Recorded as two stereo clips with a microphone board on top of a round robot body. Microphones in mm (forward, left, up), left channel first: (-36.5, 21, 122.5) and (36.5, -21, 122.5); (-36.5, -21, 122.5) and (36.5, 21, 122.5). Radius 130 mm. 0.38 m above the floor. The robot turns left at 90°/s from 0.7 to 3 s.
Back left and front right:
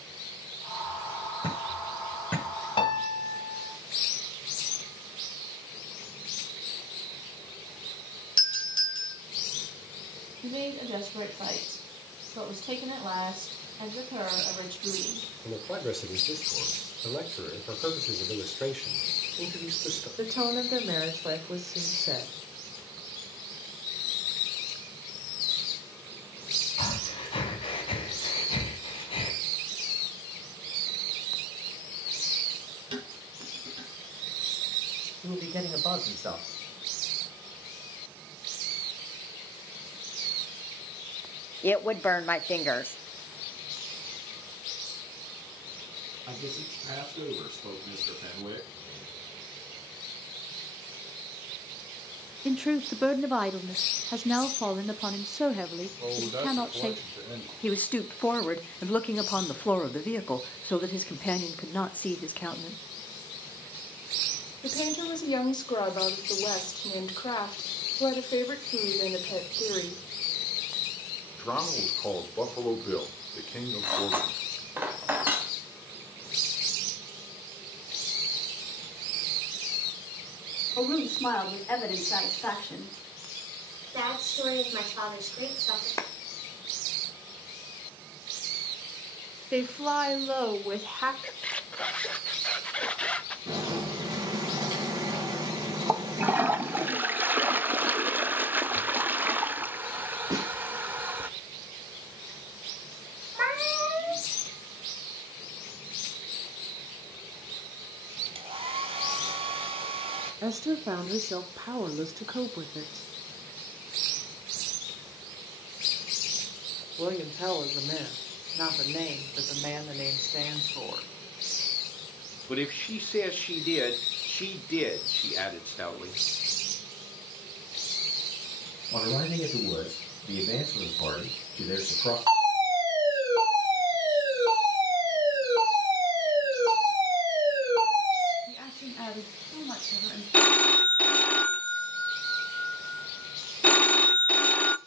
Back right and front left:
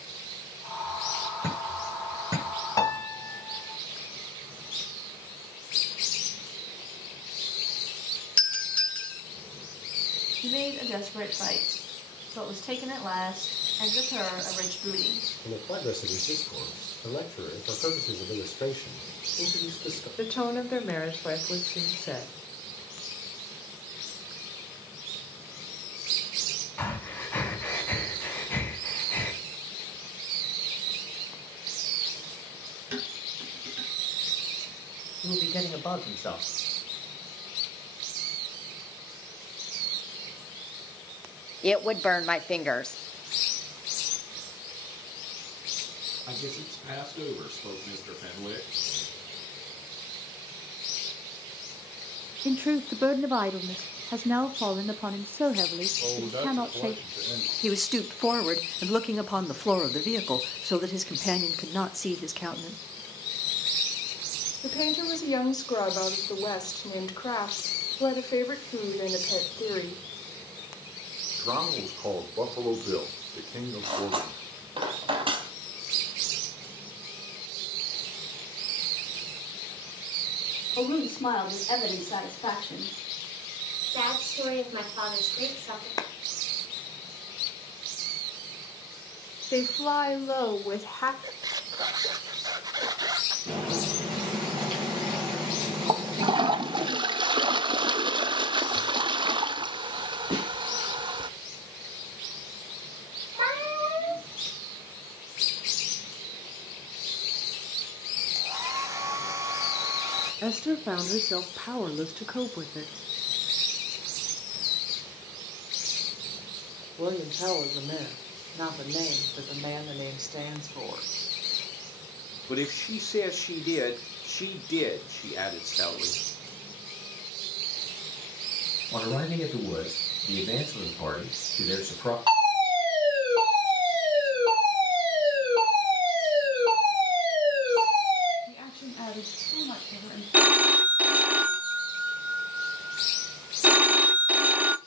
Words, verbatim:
He made a guess where it fights, so it was taken at last, and with her a rich booty. In the flight recipe's discourse, the lecturer, for purposes of illustration, introduced the story. The tone of their marriage life was soon set. He will be getting above himself. It would burn my fingers. I guess it's passed over, spoke Mister Fenwick. In truth, the burden of idleness has now fallen upon him so heavily oh, that he cannot shake. He was stooped forward and looking upon the floor of the vehicle so that his companion could not see his countenance. The painter was a young scrub out of the West named Kraft, who had a favorite food and a pet theory. Drama was called Buffalo Bill, the King of Organ. O'Roon smiled with evident satisfaction. Sad story of my father's great Suffolk. They fly low with hack. Esther found herself powerless to cope with it. William Tell is a myth, not the name, but the man the name stands for. But if she says she did, she did, she added stoutly. On arriving at the woods, the advance of the party, to their surprise... The action added so much to her...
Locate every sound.
1.4 s hammering: 155° left, 8 m; by 2.4 s 65° left, 8 m
2.8 s a piano: 165° left, 1.8 m; by 3.7 s 140° left, 1.8 m
8.4 s a doorbell: 135° left, 3.5 m
10.4 s a woman speaking: 45° right, 3.5 m
15.4 s a man speaking: 120° right, 3 m
20.2 s a woman speaking: 75° right, 2 m
26.8 s breathing: 145° left, 1.7 m
32.9 s dishes clattering: 25° right, 6.5 m
35.2 s a man speaking: 85° right, 2.5 m
41.6 s a woman speaking: 140° left, 0.8 m
46.3 s a man speaking: straight ahead, 6.5 m
52.5 s a woman speaking: 50° left, 0.9 m
56.0 s a man speaking: 10° left, 1.9 m
57.6 s a woman speaking: 120° left, 1.2 m
64.6 s a woman speaking: 175° left, 2 m
71.3 s a man speaking: 75° left, 2.5 m
73.8 s cutlery clinking: 35° left, 1.9 m
80.8 s a woman speaking: 140° right, 3 m
83.9 s a woman speaking: 15° left, 8 m
86.0 s a clap: 170° right, 1.5 m
89.5 s a woman speaking: 105° right, 1.7 m
91.2 s a squeak: 75° left, 0.7 m
93.5 s boiling: 10° left, 7 m
95.9 s a toilet flushing: 35° left, 0.6 m
100.3 s a snare drum: 15° left, 5 m
103.3 s a cat meowing: 45° left, 3 m
108.3 s a hair dryer: 25° right, 1.1 m
110.4 s a woman speaking: 40° right, 1.0 m
117.0 s a woman speaking: 35° left, 2.5 m
122.5 s a man speaking: 155° right, 1.4 m
128.9 s a man speaking: 140° left, 2.5 m
132.3 s a fire alarm: 10° left, 7.5 m
138.5 s a woman speaking: 150° right, 3 m
140.3 s a phone ringing: 90° left, 0.6 m